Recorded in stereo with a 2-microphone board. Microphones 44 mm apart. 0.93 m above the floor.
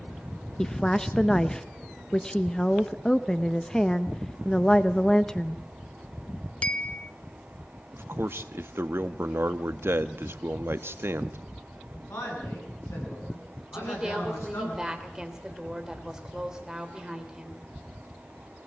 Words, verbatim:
He flashed the knife, which he held open in his hand in the light of the lantern. Of course, if the real Bernard were dead, this will might stand. Finally, said Wilson, Jimmie Dale was leaning back against the door that was closed now behind him.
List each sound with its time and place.
0.6 s a woman speaking: 15° left (ahead or behind), 0.8 m
6.6 s a bell: 25° left (ahead or behind), 0.7 m
7.9 s a man speaking: 60° right (ahead or behind), 1.1 m
11.9 s a man speaking: 90° left, 9.5 m
13.7 s a woman speaking: 15° right (ahead or behind), 3 m